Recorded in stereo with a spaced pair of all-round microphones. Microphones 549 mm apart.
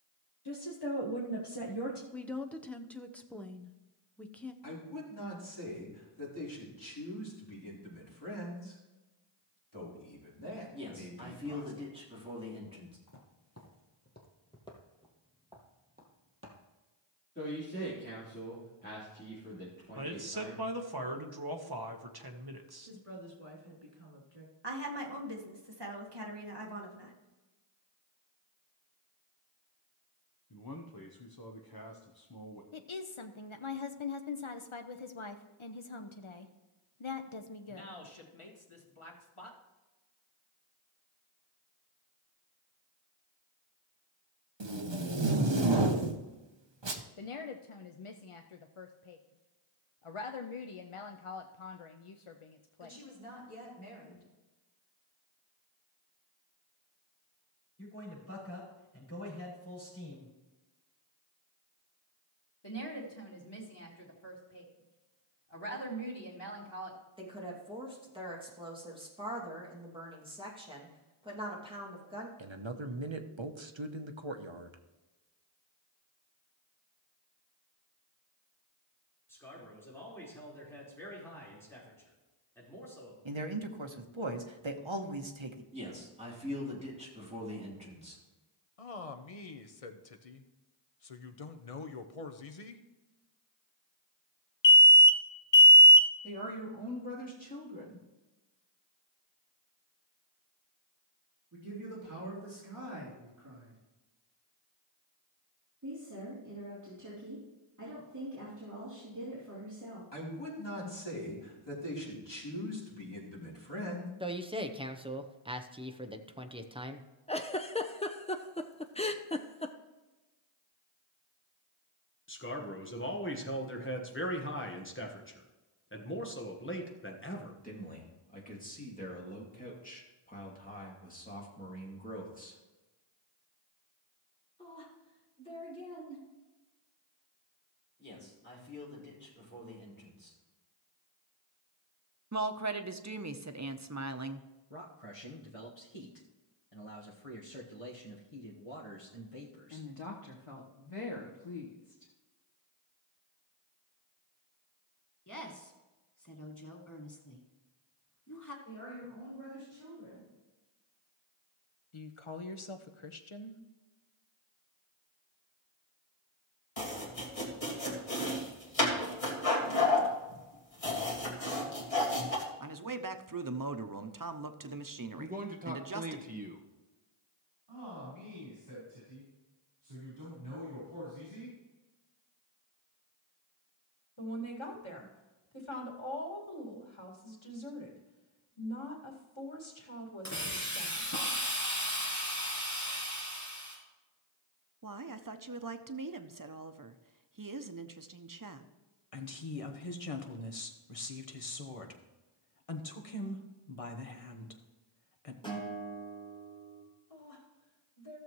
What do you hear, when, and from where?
0.5 s a woman speaking: 45° left (ahead or behind), 1.3 m
2.1 s a woman speaking: 5° left (ahead or behind), 0.8 m
4.6 s a man speaking: 45° left (ahead or behind), 4 m
10.7 s a man speaking: 10° right (ahead or behind), 4 m
13.1 s footsteps: 35° left (ahead or behind), 2.5 m; by 16.6 s 25° right (ahead or behind), 2.5 m
17.4 s a man speaking: 20° left (ahead or behind), 3.5 m
19.9 s a man speaking: 40° right (ahead or behind), 1.3 m
22.9 s a woman speaking: 70° right (ahead or behind), 3.5 m
24.6 s a woman speaking: 45° right (ahead or behind), 1.8 m
30.5 s a man speaking: 40° left (ahead or behind), 1.0 m
32.7 s a woman speaking: 60° left (ahead or behind), 0.8 m
37.7 s a man speaking: 60° left (ahead or behind), 1.8 m
44.6 s tape being pulled: 50° right (ahead or behind), 0.9 m
47.2 s a woman speaking: 65° left (ahead or behind), 0.7 m
52.8 s a woman speaking: 55° left (ahead or behind), 4 m
57.8 s a man speaking: 25° left (ahead or behind), 5.5 m
62.6 s a woman speaking: 45° left (ahead or behind), 2.0 m
67.2 s a woman speaking: 10° right (ahead or behind), 2.5 m
72.4 s a man speaking: 55° right (ahead or behind), 0.9 m
79.3 s a man speaking: 5° left (ahead or behind), 4.5 m
83.2 s a man speaking: 55° right (ahead or behind), 1.1 m
85.7 s a man speaking: 10° right (ahead or behind), 3.5 m
88.8 s a man speaking: 90° left, 0.9 m
94.6 s an alarm: 50° left (ahead or behind), 0.7 m
96.2 s a woman speaking: 15° left (ahead or behind), 3 m
101.5 s a man speaking: 35° right (ahead or behind), 3.5 m
105.8 s a woman speaking: 30° right (ahead or behind), 3.5 m
110.1 s a man speaking: 50° left (ahead or behind), 3.5 m
114.2 s a man speaking: 10° right (ahead or behind), 0.8 m
117.3 s a giggle: 10° left (ahead or behind), 0.6 m
122.3 s a man speaking: 20° left (ahead or behind), 1.4 m
127.6 s a man speaking: 15° left (ahead or behind), 2.5 m
134.6 s a woman speaking: 10° left (ahead or behind), 5.5 m
138.0 s a man speaking: 20° left (ahead or behind), 5 m
142.3 s a woman speaking: 30° right (ahead or behind), 0.7 m
144.7 s a man speaking: 75° left (ahead or behind), 1.5 m
149.7 s a woman speaking: 70° left (ahead or behind), 1.5 m
155.3 s a woman speaking: 35° left (ahead or behind), 2.5 m
158.7 s a woman speaking: 50° right (ahead or behind), 5 m
161.9 s a woman speaking: 60° left (ahead or behind), 0.9 m
166.8 s chopping: 85° left, 2 m
172.6 s a man speaking: 40° right (ahead or behind), 0.6 m
175.2 s a man speaking: 15° right (ahead or behind), 1.3 m
177.7 s a man speaking: 65° right (ahead or behind), 4.5 m
184.2 s a woman speaking: 55° left (ahead or behind), 2.5 m
190.2 s a hiss: 30° left (ahead or behind), 4 m
194.8 s a woman speaking: 35° right (ahead or behind), 0.7 m
199.1 s a woman speaking: 85° left, 1.2 m
205.4 s a guitar: 10° left (ahead or behind), 3.5 m
207.1 s a woman speaking: 85° left, 2.5 m